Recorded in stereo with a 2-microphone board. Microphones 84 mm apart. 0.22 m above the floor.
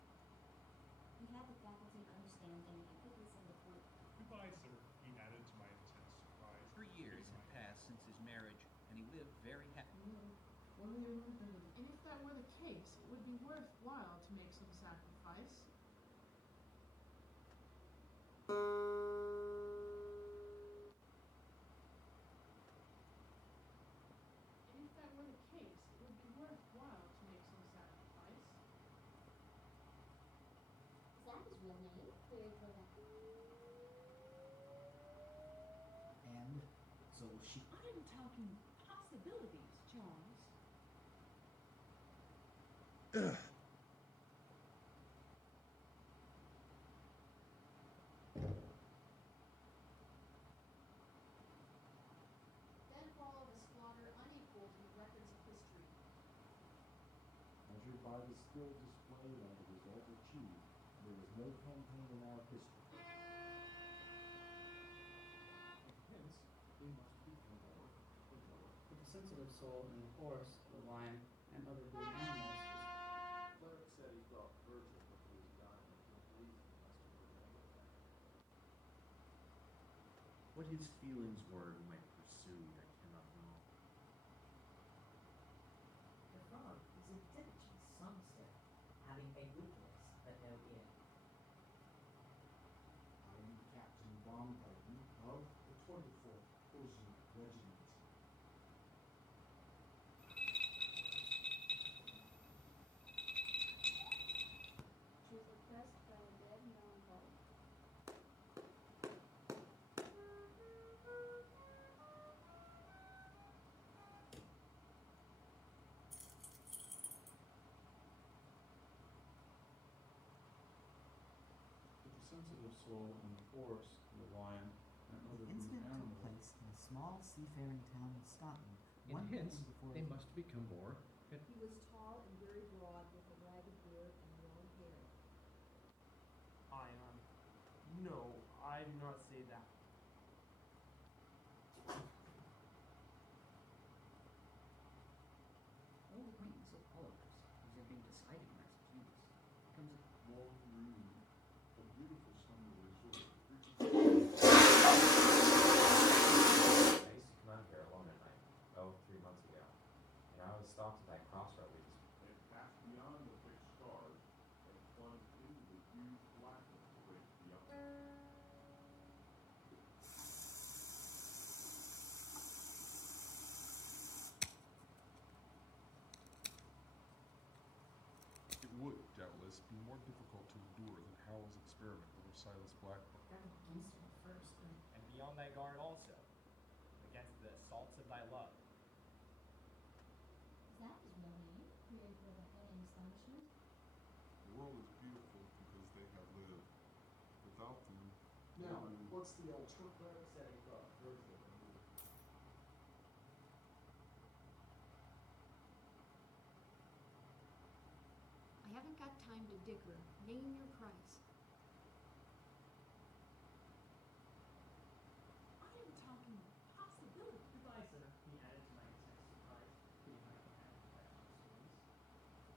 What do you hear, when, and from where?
1.2 s a woman speaking: 25° left (ahead or behind), 3 m; by 4.1 s 5° right (ahead or behind), 4 m
4.2 s a man speaking: 20° right (ahead or behind), 4 m
6.8 s a man speaking: 15° left (ahead or behind), 1.0 m
9.9 s a man speaking: 55° left (ahead or behind), 3.5 m
11.8 s a woman speaking: 55° left (ahead or behind), 2.5 m
18.5 s a guitar: 50° left (ahead or behind), 1.2 m
24.7 s a woman speaking: 10° left (ahead or behind), 5.5 m
31.2 s a woman speaking: 65° left (ahead or behind), 8 m
33.0 s an explosion: 25° right (ahead or behind), 0.5 m
36.2 s a man speaking: 20° right (ahead or behind), 1.7 m
37.7 s a woman speaking: 20° right (ahead or behind), 3 m
43.1 s a gasp: 40° left (ahead or behind), 0.7 m
48.4 s knocking: 45° right (ahead or behind), 2.0 m
52.9 s a woman speaking: 45° left (ahead or behind), 5 m
57.7 s a man speaking: 50° left (ahead or behind), 9 m
62.9 s a violin: 60° left (ahead or behind), 9.5 m
65.8 s a man speaking: 65° left (ahead or behind), 4 m
68.9 s a man speaking: 15° right (ahead or behind), 5 m
71.9 s a trumpet: 10° left (ahead or behind), 7 m
73.6 s a man speaking: 80° left, 5.5 m
80.5 s a man speaking: 20° right (ahead or behind), 3 m
86.3 s a man speaking: 25° left (ahead or behind), 9 m
93.2 s a man speaking: 25° left (ahead or behind), 6 m
100.2 s a rattle: 15° left (ahead or behind), 1.4 m
105.2 s a woman speaking: 55° left (ahead or behind), 5.5 m
108.1 s a clap: 45° right (ahead or behind), 1.7 m
110.1 s a flute: 45° right (ahead or behind), 2 m
114.3 s a drawer: 5° left (ahead or behind), 1.4 m
116.1 s keys jangling: centre (ahead or behind), 1.2 m
122.0 s a man speaking: 10° left (ahead or behind), 5 m
125.3 s a man speaking: 40° left (ahead or behind), 1.3 m
129.1 s a man speaking: 15° right (ahead or behind), 3 m
131.5 s a woman speaking: 10° left (ahead or behind), 2.5 m
136.7 s a man speaking: 30° left (ahead or behind), 1.6 m
141.7 s a splash: 55° left (ahead or behind), 9 m
146.1 s a man speaking: 35° right (ahead or behind), 3.5 m
150.2 s a man speaking: 75° left (ahead or behind), 6 m
153.1 s a toilet flushing: 50° left (ahead or behind), 5.5 m
157.0 s a man speaking: 50° left (ahead or behind), 9 m
162.2 s a man speaking: 55° left (ahead or behind), 5 m
167.7 s a guitar: 75° left (ahead or behind), 8 m
169.7 s a running tap: 45° left (ahead or behind), 1.4 m
174.4 s scissors: 10° left (ahead or behind), 0.5 m
178.6 s a man speaking: centre (ahead or behind), 1.1 m
183.3 s a woman speaking: 20° left (ahead or behind), 7.5 m
184.9 s a man speaking: 25° right (ahead or behind), 1.4 m
190.7 s a woman speaking: 75° right (ahead or behind), 4 m
194.4 s a man speaking: 45° right (ahead or behind), 1.8 m
198.6 s a woman speaking: 60° left (ahead or behind), 6 m
200.0 s a man speaking: 10° left (ahead or behind), 5 m
202.0 s a dropped coin: 55° right (ahead or behind), 3 m
208.6 s a woman speaking: 5° right (ahead or behind), 1.9 m
215.6 s a woman speaking: 35° left (ahead or behind), 2 m
217.5 s a man speaking: 35° left (ahead or behind), 3 m